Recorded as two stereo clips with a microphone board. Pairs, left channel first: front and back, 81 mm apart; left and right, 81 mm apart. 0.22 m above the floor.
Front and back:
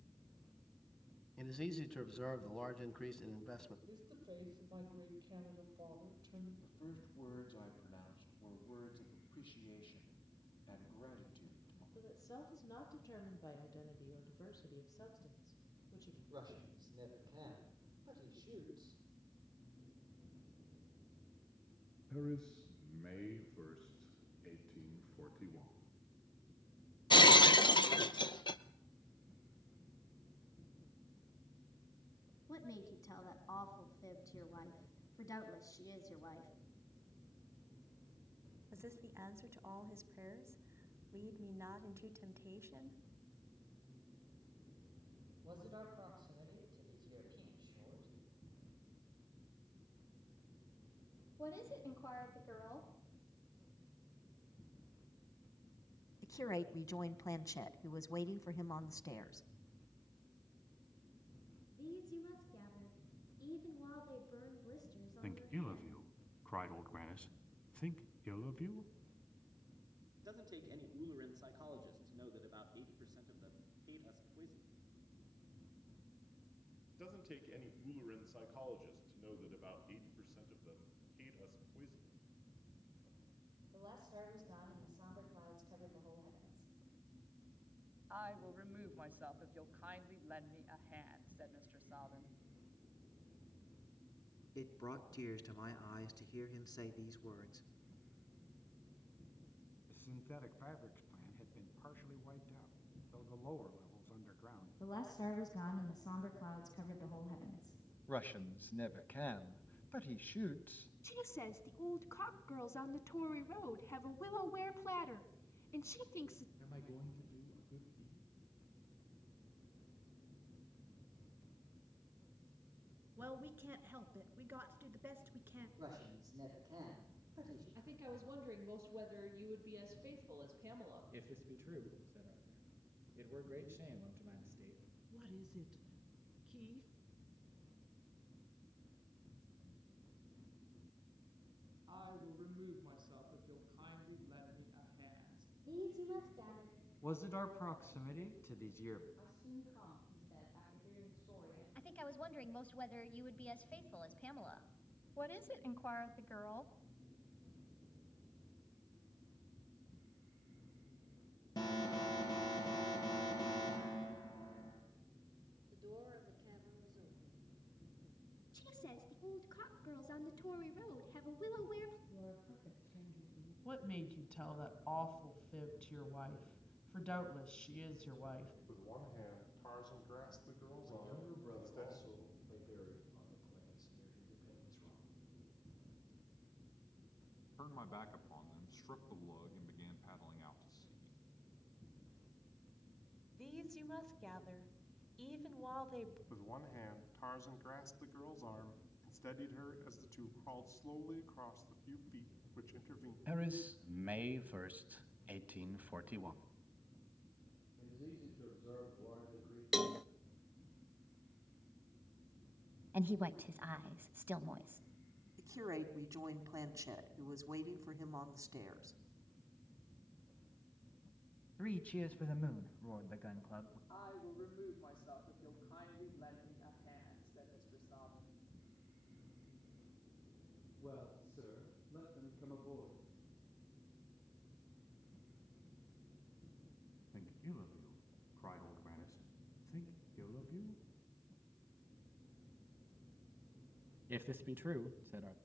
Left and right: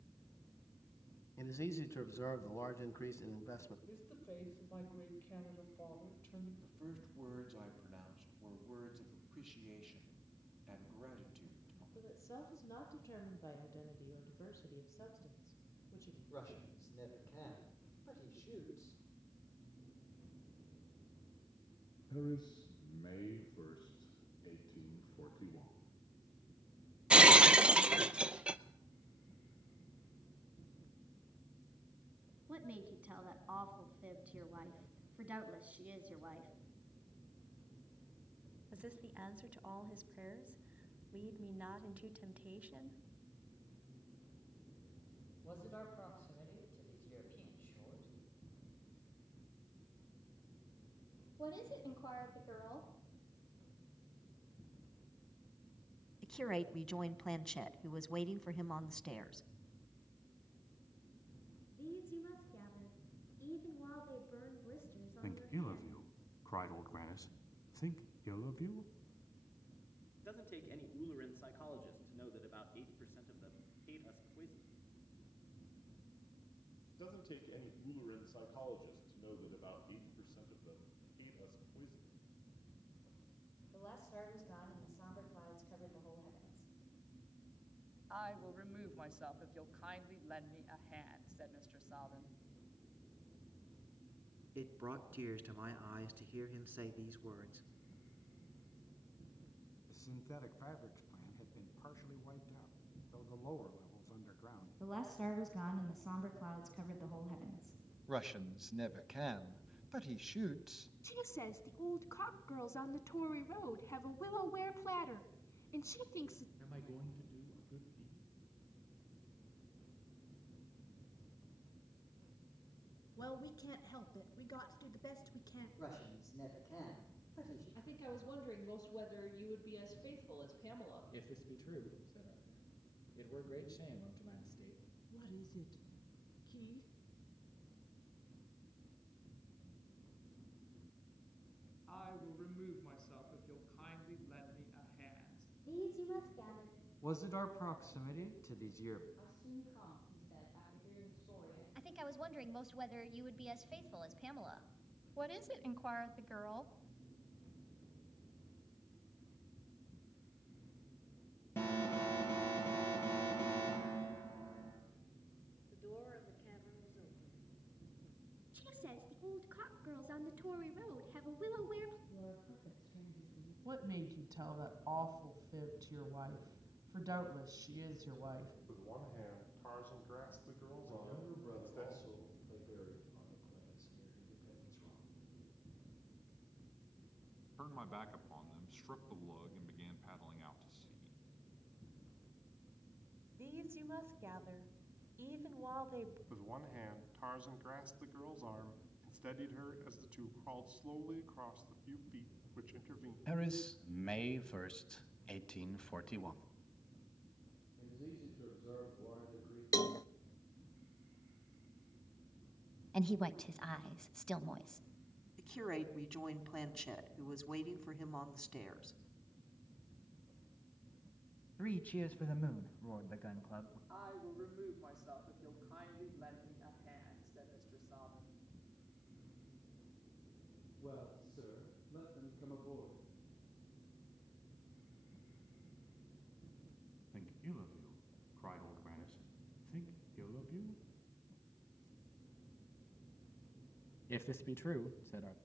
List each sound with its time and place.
1.4 s a man speaking: 80° left, 1.9 m
3.9 s a woman speaking: 150° left, 6.5 m
6.6 s a man speaking: 5° right, 5.5 m
11.9 s a woman speaking: 40° left, 6 m
16.3 s a man speaking: 145° left, 9 m
22.1 s a man speaking: 80° left, 3 m
27.1 s breaking glass: 15° right, 0.7 m
32.5 s a woman speaking: 25° right, 2.0 m
38.7 s a woman speaking: 155° right, 1.4 m
45.4 s a man speaking: 150° left, 8 m
51.4 s a woman speaking: 50° left, 6 m
56.2 s a woman speaking: 10° left, 1.3 m
61.7 s a woman speaking: 30° left, 4 m
65.2 s a man speaking: 70° left, 1.4 m
70.2 s a man speaking: 150° left, 3 m
77.0 s a man speaking: 95° left, 4.5 m
83.7 s a woman speaking: 150° left, 9.5 m
88.1 s a woman speaking: 150° right, 1.2 m
94.5 s a man speaking: 30° right, 2 m
99.9 s a man speaking: 55° left, 1.9 m
104.8 s a woman speaking: straight ahead, 2.5 m
108.1 s a man speaking: 10° right, 1.1 m
111.0 s a woman speaking: 45° left, 1.7 m
116.6 s a man speaking: 15° left, 3 m
123.2 s a woman speaking: 120° left, 3 m
125.8 s a man speaking: 135° left, 9 m
127.8 s a woman speaking: 125° left, 7 m
131.1 s a man speaking: 120° left, 4.5 m
135.1 s a woman speaking: 100° left, 3 m
141.9 s a woman speaking: 165° left, 4 m
145.6 s a woman speaking: 140° left, 10 m
147.0 s a man speaking: 50° left, 2.0 m
149.2 s a woman speaking: 45° left, 7.5 m
151.8 s a woman speaking: 20° right, 1.2 m
155.2 s a woman speaking: straight ahead, 1.3 m
161.6 s an alarm: 30° left, 7.5 m
165.7 s a woman speaking: 150° left, 4 m
168.5 s a woman speaking: 25° right, 2.5 m
172.1 s a woman speaking: 60° left, 4.5 m
173.7 s a woman speaking: 60° right, 1.9 m
178.7 s a man speaking: 25° left, 7 m
180.8 s a man speaking: 40° left, 10 m
187.6 s a man speaking: straight ahead, 2.0 m
193.3 s a woman speaking: 80° right, 1.6 m
196.3 s a man speaking: 25° right, 2.0 m
203.3 s a man speaking: 150° left, 1.2 m
207.8 s a man speaking: 45° left, 9.5 m
209.7 s a cowbell: 95° left, 0.5 m
212.9 s a woman speaking: 160° left, 1.0 m
215.4 s a woman speaking: 170° left, 2.0 m
221.6 s a man speaking: 45° left, 1.4 m
223.9 s a woman speaking: 5° right, 9.5 m
230.8 s a man speaking: 60° left, 8 m
237.1 s a man speaking: 15° left, 1.9 m
244.1 s a man speaking: 130° left, 1.3 m